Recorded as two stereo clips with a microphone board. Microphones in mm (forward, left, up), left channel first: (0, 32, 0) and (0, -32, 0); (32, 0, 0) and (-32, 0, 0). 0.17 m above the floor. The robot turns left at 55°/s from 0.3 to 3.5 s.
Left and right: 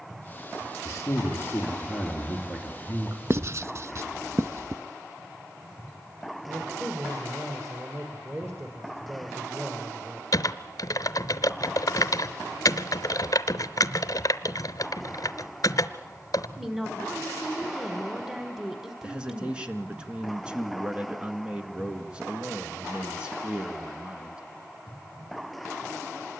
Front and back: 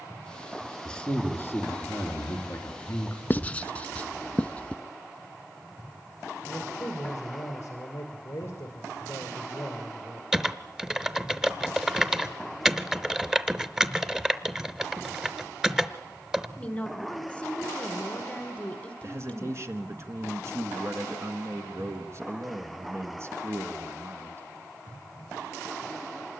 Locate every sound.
0.8 s a man speaking: 75° left, 2.5 m; by 3.2 s 55° right, 2.5 m
3.3 s writing: 55° right, 0.5 m; by 4.8 s 65° right, 0.5 m
6.5 s a man speaking: 45° right, 3 m
10.3 s typing on a keyboard: 100° left, 0.8 m
16.6 s a woman speaking: 25° right, 1.6 m
19.0 s a man speaking: 160° right, 1.6 m